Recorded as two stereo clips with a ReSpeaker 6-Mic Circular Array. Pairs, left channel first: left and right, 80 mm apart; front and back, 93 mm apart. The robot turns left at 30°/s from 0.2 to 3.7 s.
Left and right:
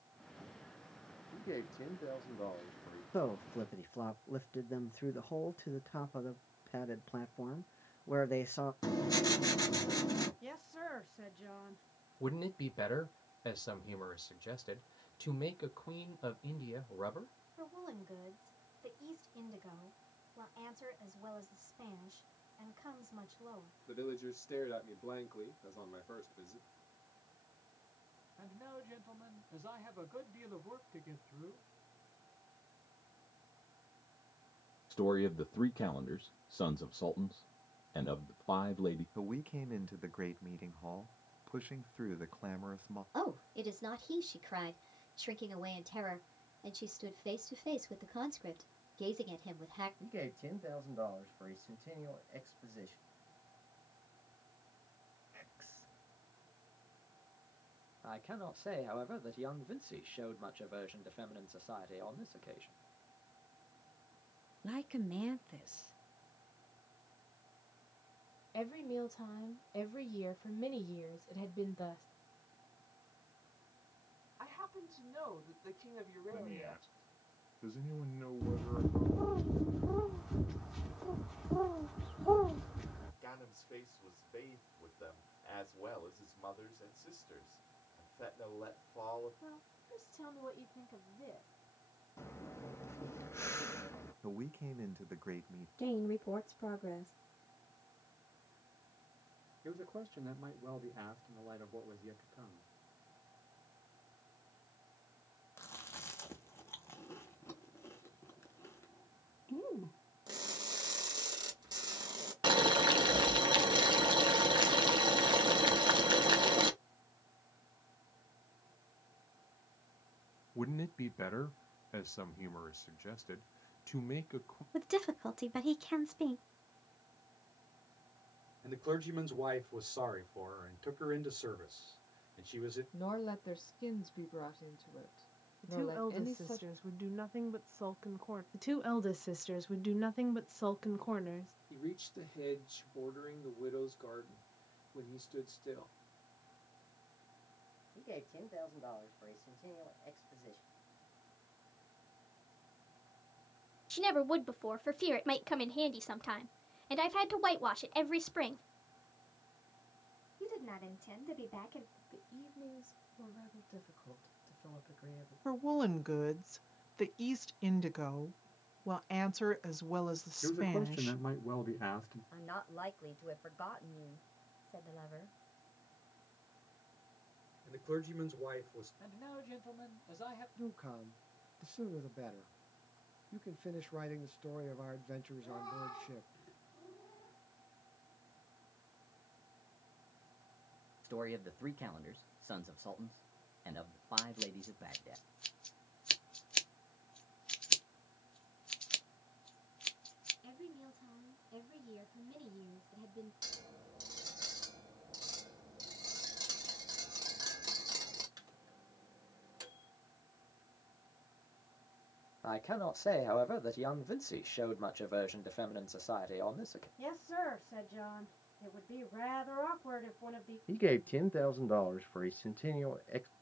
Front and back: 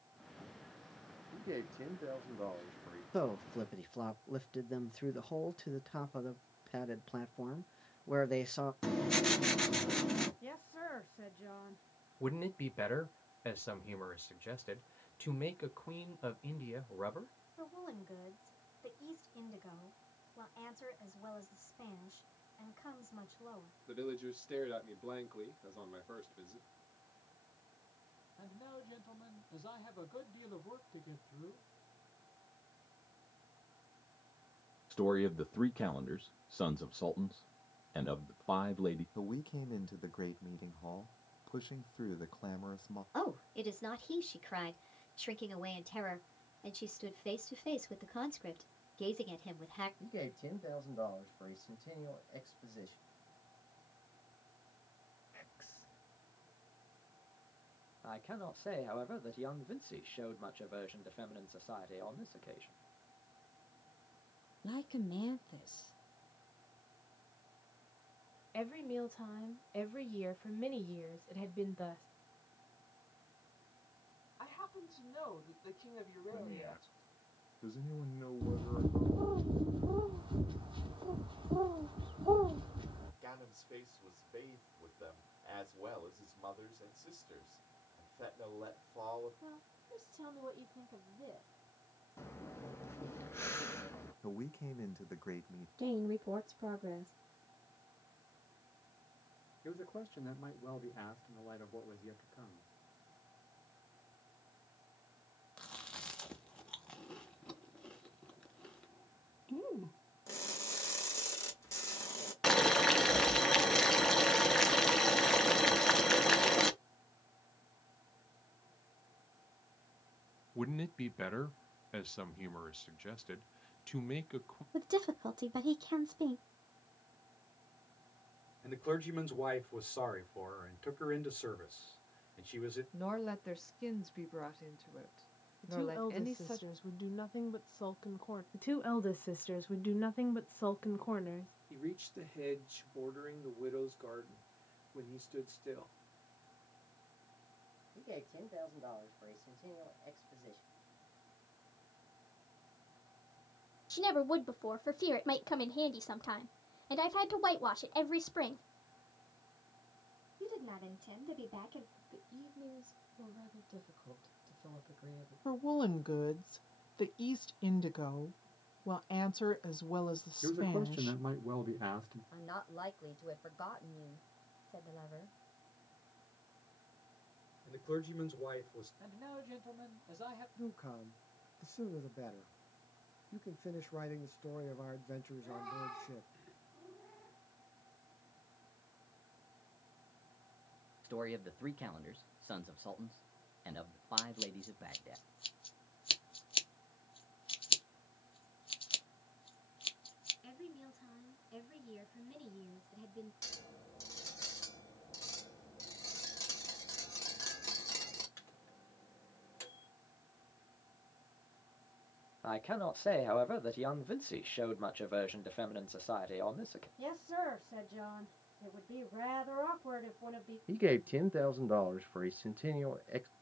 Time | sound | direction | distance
1.3 | a man speaking | 140° left | 0.8 m
3.1 | a man speaking | 90° left | 0.6 m
8.8 | writing | 80° left | 1.0 m
10.4 | a woman speaking | straight ahead | 0.8 m
12.2 | a man speaking | 65° left | 1.1 m
17.6 | a woman speaking | 60° right | 2.5 m
23.9 | a man speaking | 110° left | 1.2 m
28.4 | a man speaking | 30° right | 1.7 m
34.9 | a man speaking | 75° left | 0.5 m
39.1 | a man speaking | 20° right | 0.5 m
43.1 | a woman speaking | 75° right | 1.9 m
50.0 | a man speaking | 35° right | 1.7 m
55.3 | whispering | 50° right | 0.8 m
58.0 | a man speaking | 45° right | 0.9 m
64.6 | a woman speaking | 15° right | 0.7 m
68.5 | a woman speaking | 70° left | 1.4 m
74.4 | a woman speaking | 45° right | 2.5 m
76.3 | a man speaking | 15° right | 0.7 m
78.4 | a bird | 175° right | 0.7 m
83.2 | a man speaking | 130° left | 2 m
89.4 | a woman speaking | 140° left | 2 m
92.2 | breathing | 50° left | 0.6 m
94.2 | a man speaking | 45° right | 0.6 m
95.8 | a woman speaking | 140° left | 1.9 m
99.6 | a man speaking | 55° right | 1.6 m
105.6 | chewing | 70° left | 0.9 m
110.3 | crushing | 60° right | 1.6 m
112.4 | boiling | 85° right | 0.7 m
120.5 | a man speaking | 80° left | 0.6 m
124.7 | a woman speaking | 170° right | 0.8 m
128.6 | a man speaking | 75° right | 2 m
132.9 | a woman speaking | 85° left | 0.7 m
135.6 | a woman speaking | 35° right | 0.5 m
138.5 | a woman speaking | 10° right | 0.6 m
141.7 | a man speaking | 110° left | 1.7 m
147.9 | a man speaking | 135° left | 1.8 m
153.9 | a woman speaking | 5° left | 0.8 m
160.4 | a woman speaking | 145° left | 1.7 m
161.9 | a woman speaking | 150° left | 1.5 m
165.4 | a woman speaking | straight ahead | 0.5 m
170.4 | a man speaking | 140° left | 1.2 m
172.3 | a woman speaking | 35° left | 1.0 m
177.7 | a man speaking | 40° right | 2.5 m
179.0 | a man speaking | 130° left | 1.4 m
180.6 | a man speaking | 20° right | 0.8 m
185.4 | a cat meowing | 90° left | 1.5 m
191.0 | a man speaking | 120° right | 0.7 m
194.2 | scissors | 10° left | 0.7 m
200.4 | a woman speaking | 90° right | 2.5 m
203.4 | a clink | 55° right | 1.7 m
208.4 | a microwave | 60° right | 1.5 m
212.4 | a man speaking | 65° left | 0.9 m
217.0 | a woman speaking | 140° left | 2.0 m
220.7 | a man speaking | 130° left | 0.5 m